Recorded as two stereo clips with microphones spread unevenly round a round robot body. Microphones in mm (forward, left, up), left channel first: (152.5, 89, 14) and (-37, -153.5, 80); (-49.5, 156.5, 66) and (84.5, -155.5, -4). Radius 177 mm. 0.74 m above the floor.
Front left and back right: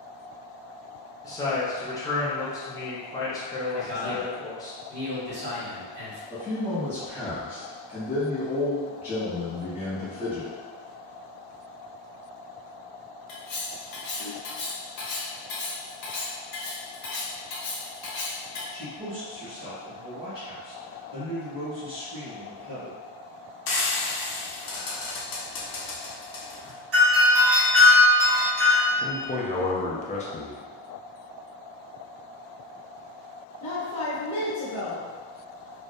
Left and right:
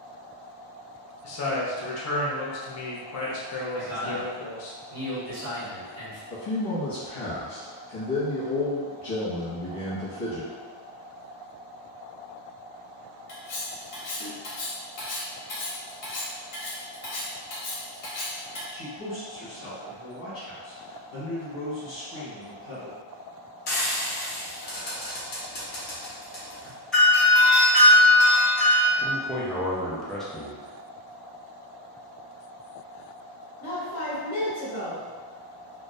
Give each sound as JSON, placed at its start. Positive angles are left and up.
{"t": 1.2, "sound": "a man speaking", "azimuth_deg": 95, "distance_m": 0.6}
{"t": 3.7, "sound": "a man speaking", "azimuth_deg": -70, "distance_m": 1.3}
{"t": 6.3, "sound": "a man speaking", "azimuth_deg": 105, "distance_m": 0.8}
{"t": 13.3, "sound": "cutlery clinking", "azimuth_deg": 75, "distance_m": 0.8}
{"t": 18.7, "sound": "a man speaking", "azimuth_deg": 155, "distance_m": 1.0}
{"t": 23.7, "sound": "frying", "azimuth_deg": 45, "distance_m": 0.8}
{"t": 26.9, "sound": "a doorbell", "azimuth_deg": -140, "distance_m": 0.9}
{"t": 29.0, "sound": "a man speaking", "azimuth_deg": 10, "distance_m": 0.5}
{"t": 33.6, "sound": "a woman speaking", "azimuth_deg": 50, "distance_m": 1.1}